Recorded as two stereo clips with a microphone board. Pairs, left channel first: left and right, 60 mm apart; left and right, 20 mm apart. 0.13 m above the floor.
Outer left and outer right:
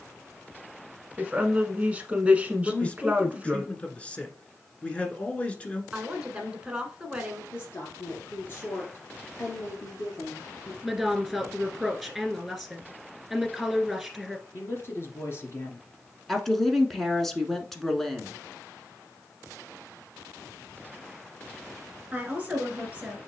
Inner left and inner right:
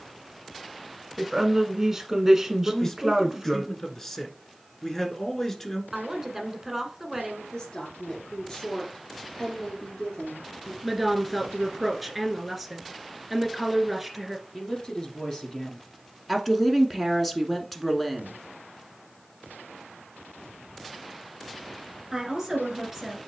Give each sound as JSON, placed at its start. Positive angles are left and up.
{"t": 1.2, "sound": "a woman speaking", "side_deg": -20, "distance_m": 1.0}
{"t": 2.6, "sound": "a man speaking", "side_deg": 20, "distance_m": 1.3}
{"t": 5.9, "sound": "a woman speaking", "side_deg": -15, "distance_m": 1.3}
{"t": 7.5, "sound": "a woman speaking", "side_deg": 35, "distance_m": 2.0}
{"t": 10.8, "sound": "a woman speaking", "side_deg": 0, "distance_m": 1.7}
{"t": 14.5, "sound": "a man speaking", "side_deg": 45, "distance_m": 2.0}
{"t": 16.3, "sound": "a woman speaking", "side_deg": 5, "distance_m": 1.2}
{"t": 22.1, "sound": "a woman speaking", "side_deg": -25, "distance_m": 1.7}